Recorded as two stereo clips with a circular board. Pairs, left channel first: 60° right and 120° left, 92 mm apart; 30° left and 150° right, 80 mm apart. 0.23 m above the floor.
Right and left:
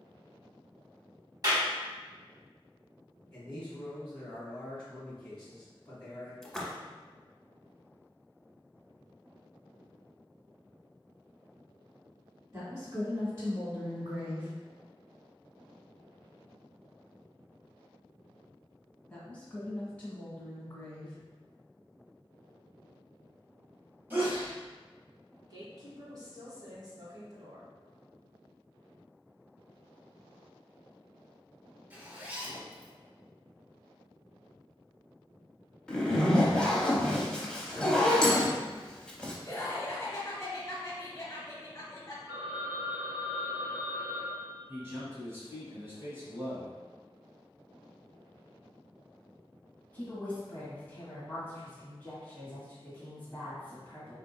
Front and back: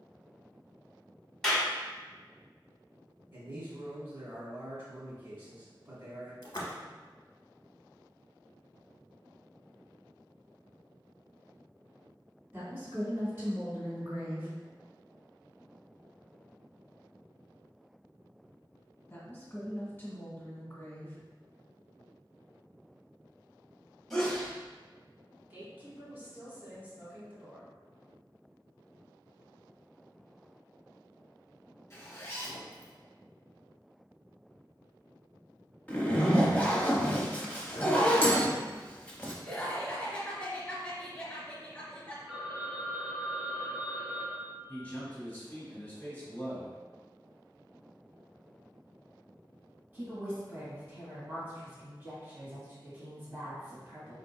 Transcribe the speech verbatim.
In these rooms, there are large roomy cases, but they are That was good enough to molder in the grave. That was good enough to molder in the grave. Gatekeeper was still sitting smoking at the door. He jumped to his feet and his face glowed. People whispered with terror, monsters conjectures as to the king's baths of purple.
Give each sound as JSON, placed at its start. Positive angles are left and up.
{"t": 1.4, "sound": "a clap", "azimuth_deg": 105, "distance_m": 1.5}
{"t": 3.3, "sound": "a man speaking", "azimuth_deg": -130, "distance_m": 1.1}
{"t": 6.4, "sound": "a splash", "azimuth_deg": 25, "distance_m": 0.8}
{"t": 12.5, "sound": "a woman speaking", "azimuth_deg": 160, "distance_m": 1.9}
{"t": 19.1, "sound": "a woman speaking", "azimuth_deg": 5, "distance_m": 1.3}
{"t": 24.1, "sound": "a sneeze", "azimuth_deg": 115, "distance_m": 1.3}
{"t": 25.5, "sound": "a woman speaking", "azimuth_deg": 150, "distance_m": 1.5}
{"t": 31.9, "sound": "a zipper", "azimuth_deg": 65, "distance_m": 1.2}
{"t": 35.9, "sound": "a zipper", "azimuth_deg": 5, "distance_m": 0.7}
{"t": 39.5, "sound": "laughter", "azimuth_deg": -25, "distance_m": 1.5}
{"t": 42.3, "sound": "a phone ringing", "azimuth_deg": 140, "distance_m": 1.6}
{"t": 44.7, "sound": "a man speaking", "azimuth_deg": 80, "distance_m": 1.7}
{"t": 49.9, "sound": "a woman speaking", "azimuth_deg": -115, "distance_m": 1.7}